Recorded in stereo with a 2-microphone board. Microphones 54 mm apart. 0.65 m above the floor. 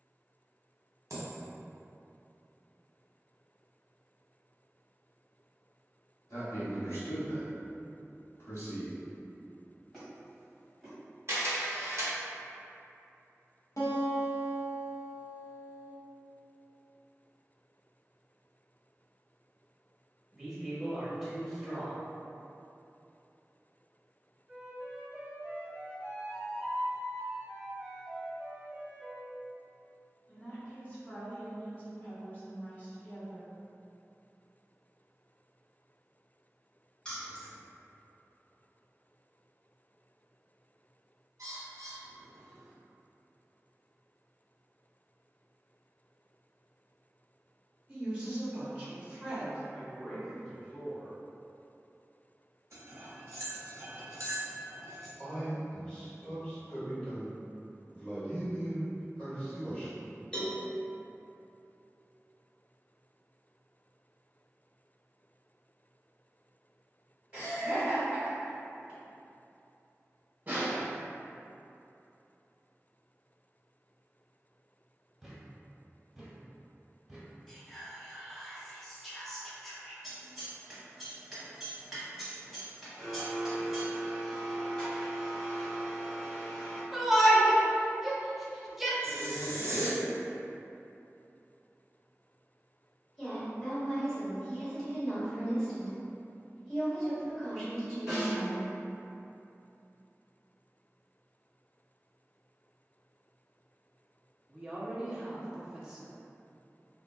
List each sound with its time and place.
1.1 s a dropped coin: 75° right (ahead or behind), 0.8 m
6.3 s a man speaking: 60° left (ahead or behind), 1.1 m
9.9 s a squeak: centre (ahead or behind), 1.6 m
11.3 s a camera shutter: 60° right (ahead or behind), 0.7 m
13.8 s a guitar: 70° left (ahead or behind), 0.6 m
20.3 s a man speaking: 5° right (ahead or behind), 1.1 m
24.5 s a flute: 20° right (ahead or behind), 0.6 m
30.3 s a woman speaking: 25° left (ahead or behind), 1.2 m
37.0 s keys jangling: 15° left (ahead or behind), 0.8 m
41.4 s a bird: 85° right, 0.5 m
47.9 s a woman speaking: 20° right (ahead or behind), 1.0 m
49.7 s a man speaking: 5° left (ahead or behind), 1.8 m
52.7 s cutlery clinking: 65° right (ahead or behind), 0.7 m
55.2 s a man speaking: 15° left (ahead or behind), 1.6 m
60.3 s a cowbell: 15° left (ahead or behind), 0.6 m
67.3 s laughter: 20° right (ahead or behind), 1.7 m
70.5 s a snare drum: 30° right (ahead or behind), 0.9 m
75.2 s a thud: 5° right (ahead or behind), 0.7 m
77.5 s whispering: centre (ahead or behind), 0.7 m
80.0 s scissors: centre (ahead or behind), 1.0 m
83.0 s a blender: 15° left (ahead or behind), 1.7 m
86.9 s a shout: 5° right (ahead or behind), 0.5 m
89.0 s a zipper: 50° right (ahead or behind), 0.8 m
93.2 s a woman speaking: 10° left (ahead or behind), 1.8 m
98.1 s a snare drum: 5° right (ahead or behind), 1.8 m
104.5 s a woman speaking: 10° right (ahead or behind), 0.7 m